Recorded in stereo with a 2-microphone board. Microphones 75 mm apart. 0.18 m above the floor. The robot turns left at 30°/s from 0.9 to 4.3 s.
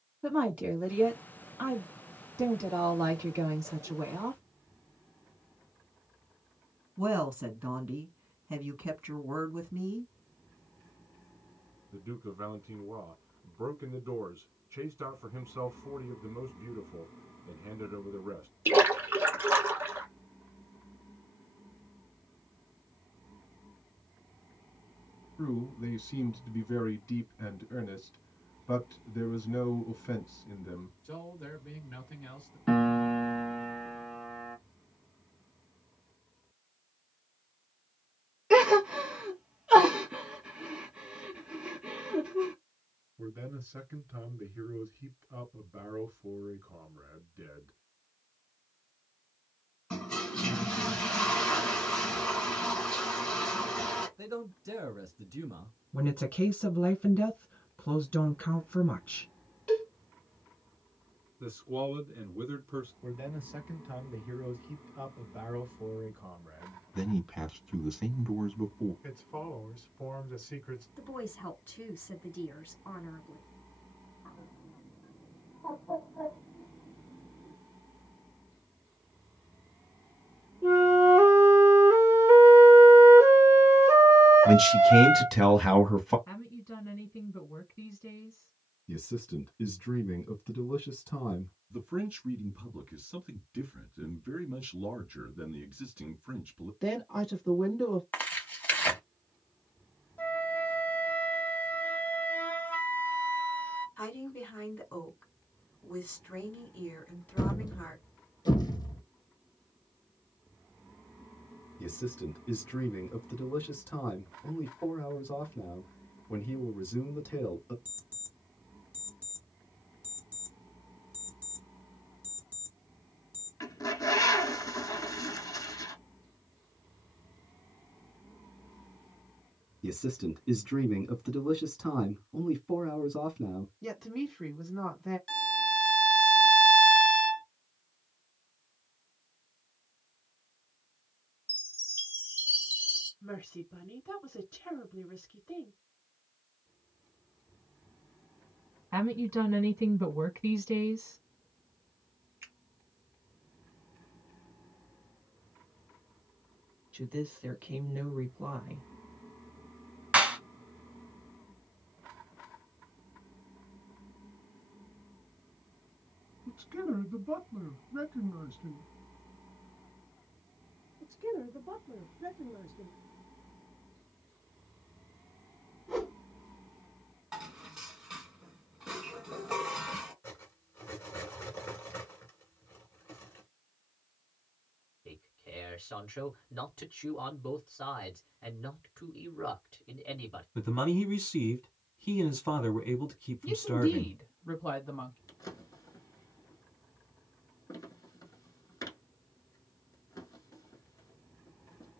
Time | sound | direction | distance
0.2 | a woman speaking | 25° right | 1.5 m
7.0 | a woman speaking | 20° right (ahead or behind) | 2.0 m
11.9 | a man speaking | 40° right (ahead or behind) | 1.4 m
18.6 | a splash | 30° right (ahead or behind) | 1.0 m
25.4 | a man speaking | 40° left (ahead or behind) | 1.2 m
31.0 | a man speaking | 15° left (ahead or behind) | 1.3 m
32.7 | a piano | centre (ahead or behind) | 0.6 m
38.5 | a gasp | 15° right (ahead or behind) | 0.7 m
43.2 | a man speaking | 30° right (ahead or behind) | 1.7 m
49.9 | a toilet flushing | 15° left (ahead or behind) | 1.5 m
54.2 | a man speaking | 45° right (ahead or behind) | 1.3 m
55.9 | a woman speaking | 20° left (ahead or behind) | 1.4 m
59.7 | a cowbell | 15° left (ahead or behind) | 1.8 m
61.4 | a man speaking | 30° right (ahead or behind) | 1.7 m
63.0 | a man speaking | 25° right (ahead or behind) | 1.0 m
66.9 | a man speaking | 5° right (ahead or behind) | 1.0 m
69.0 | a man speaking | 20° left (ahead or behind) | 1.4 m
71.0 | a woman speaking | 30° left (ahead or behind) | 1.7 m
74.2 | a bird | 10° left (ahead or behind) | 1.4 m
80.6 | a flute | 30° right (ahead or behind) | 1.0 m
84.5 | a man speaking | centre (ahead or behind) | 1.2 m
86.3 | a woman speaking | 35° left (ahead or behind) | 1.8 m
88.9 | a man speaking | 25° left (ahead or behind) | 1.6 m
91.7 | a man speaking | 15° right (ahead or behind) | 2 m
96.8 | a woman speaking | centre (ahead or behind) | 1.1 m
98.1 | tearing paper | 25° left (ahead or behind) | 0.9 m
100.2 | a flute | 25° left (ahead or behind) | 0.6 m
104.0 | a woman speaking | 25° left (ahead or behind) | 1.6 m
107.4 | a thud | 60° left (ahead or behind) | 0.6 m
111.8 | a man speaking | 30° left (ahead or behind) | 1.2 m
117.8 | an alarm clock | 20° right (ahead or behind) | 1.4 m
123.6 | a bird | 50° left (ahead or behind) | 0.5 m
129.8 | a man speaking | 5° right (ahead or behind) | 1.3 m
133.8 | a woman speaking | centre (ahead or behind) | 1.2 m
135.3 | a violin | 15° left (ahead or behind) | 1.1 m
141.5 | a chime | 25° right (ahead or behind) | 1.3 m
143.2 | a woman speaking | 20° left (ahead or behind) | 1.4 m
148.9 | a woman speaking | 35° right (ahead or behind) | 1.6 m
152.4 | a finger snap | 30° right (ahead or behind) | 1.7 m
156.9 | a woman speaking | 20° right (ahead or behind) | 1.1 m
160.1 | a clap | 15° right (ahead or behind) | 0.9 m
166.5 | a man speaking | 20° right (ahead or behind) | 2 m
171.0 | a man speaking | 35° right (ahead or behind) | 1.3 m
175.9 | a whoosh | centre (ahead or behind) | 1.8 m
177.3 | dishes clattering | 5° right (ahead or behind) | 1.3 m
180.2 | cutlery clinking | 30° left (ahead or behind) | 1.2 m
185.1 | a man speaking | 20° left (ahead or behind) | 1.6 m
190.6 | a man speaking | 20° left (ahead or behind) | 1.2 m
193.4 | a woman speaking | 30° left (ahead or behind) | 1.6 m
195.3 | a drawer | 50° left (ahead or behind) | 0.9 m